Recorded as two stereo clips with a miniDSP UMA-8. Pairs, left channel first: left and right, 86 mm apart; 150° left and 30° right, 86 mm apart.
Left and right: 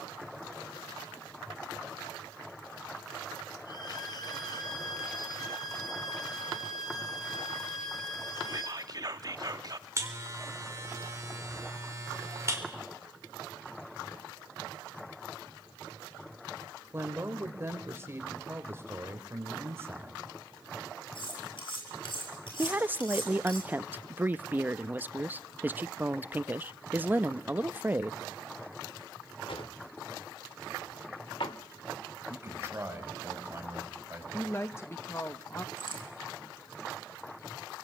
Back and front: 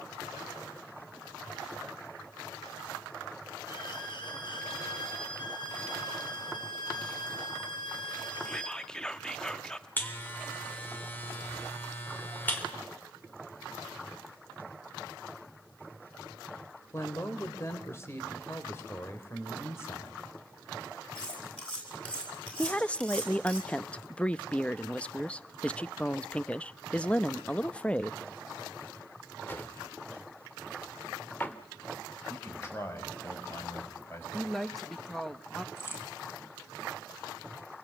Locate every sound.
3.6 s a violin: 130° left, 3.5 m
8.4 s whispering: 130° right, 1.1 m
10.0 s a buzzer: 145° right, 3.5 m
16.9 s a man speaking: 150° right, 3.5 m
21.1 s cutlery clinking: 75° left, 9.5 m
22.6 s a woman speaking: 140° right, 0.6 m
29.5 s a drawer: 85° left, 1.6 m
32.3 s a man speaking: 150° right, 5.5 m
34.3 s a woman speaking: 65° left, 1.0 m
35.8 s a crack: 90° left, 5.5 m